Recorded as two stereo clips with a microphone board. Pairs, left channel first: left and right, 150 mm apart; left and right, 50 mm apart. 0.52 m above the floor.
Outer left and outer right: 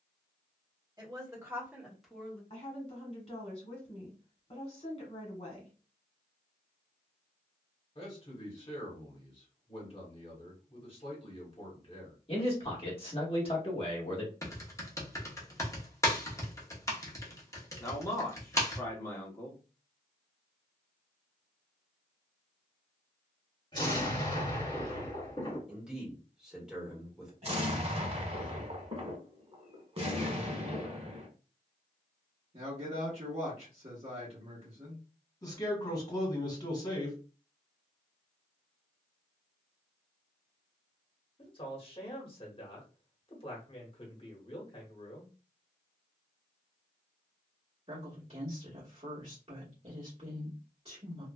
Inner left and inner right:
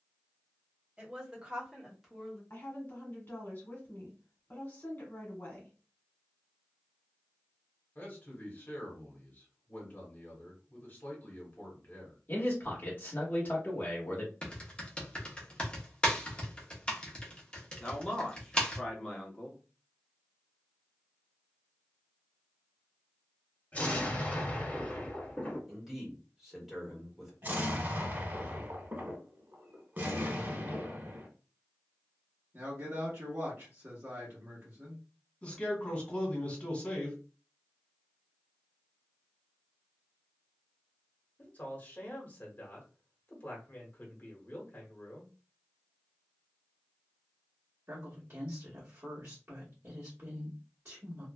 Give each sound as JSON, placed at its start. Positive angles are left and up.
{"t": 1.0, "sound": "a woman speaking", "side_deg": -25, "distance_m": 1.3}
{"t": 2.5, "sound": "a woman speaking", "side_deg": 40, "distance_m": 1.3}
{"t": 8.0, "sound": "a man speaking", "side_deg": 35, "distance_m": 1.4}
{"t": 12.3, "sound": "a man speaking", "side_deg": 35, "distance_m": 1.0}
{"t": 14.4, "sound": "typing on a keyboard", "side_deg": 20, "distance_m": 0.7}
{"t": 17.8, "sound": "a man speaking", "side_deg": 20, "distance_m": 1.0}
{"t": 23.7, "sound": "an explosion", "side_deg": 30, "distance_m": 1.7}
{"t": 25.7, "sound": "a man speaking", "side_deg": -5, "distance_m": 1.1}
{"t": 27.4, "sound": "an explosion", "side_deg": -40, "distance_m": 0.7}
{"t": 32.5, "sound": "a man speaking", "side_deg": -45, "distance_m": 1.0}
{"t": 35.4, "sound": "a man speaking", "side_deg": 30, "distance_m": 1.6}
{"t": 41.4, "sound": "a man speaking", "side_deg": 35, "distance_m": 1.1}
{"t": 47.9, "sound": "a woman speaking", "side_deg": -40, "distance_m": 1.1}